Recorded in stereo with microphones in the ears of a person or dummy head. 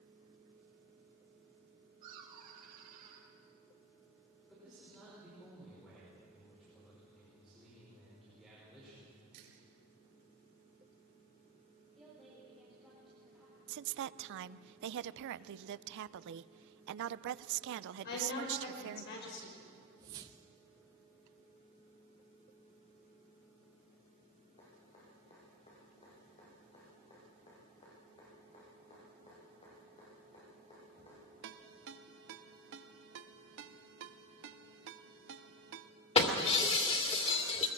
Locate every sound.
2.0 s laughter: 45° right (ahead or behind), 4.5 m; by 3.3 s 50° right (ahead or behind), 6 m
4.5 s a man speaking: centre (ahead or behind), 6 m
9.3 s chewing: 60° right (ahead or behind), 4.5 m
11.9 s a woman speaking: centre (ahead or behind), 5 m
13.7 s a woman speaking: 70° right (ahead or behind), 0.6 m
18.1 s a woman speaking: 60° left (ahead or behind), 5.5 m
20.0 s a whoosh: 20° right (ahead or behind), 0.8 m
24.6 s dripping: 30° left (ahead or behind), 9 m
31.4 s a ringtone: 60° right (ahead or behind), 1.2 m
36.1 s breaking glass: 35° left (ahead or behind), 2.5 m